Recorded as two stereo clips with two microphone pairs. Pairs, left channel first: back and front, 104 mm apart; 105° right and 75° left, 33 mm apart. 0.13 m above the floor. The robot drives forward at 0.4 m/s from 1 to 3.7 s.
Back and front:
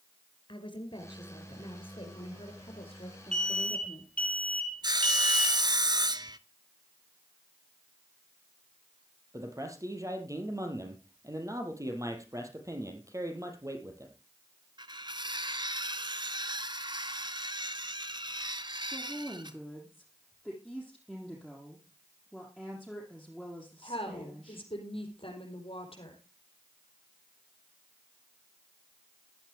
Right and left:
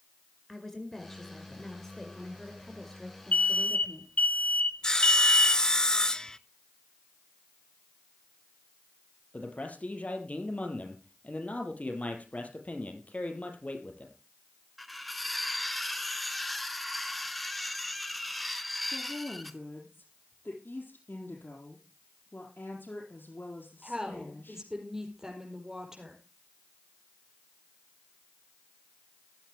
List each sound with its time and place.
0.5 s a woman speaking: 175° left, 2.5 m
3.3 s an alarm: 100° right, 1.5 m; by 5.6 s 105° right, 1.5 m
4.8 s sawing: 35° right, 0.8 m
9.3 s a man speaking: 60° right, 4 m
14.8 s cutlery clinking: 15° right, 1.1 m
18.9 s a woman speaking: 90° right, 4.5 m
23.8 s a woman speaking: 150° left, 4.5 m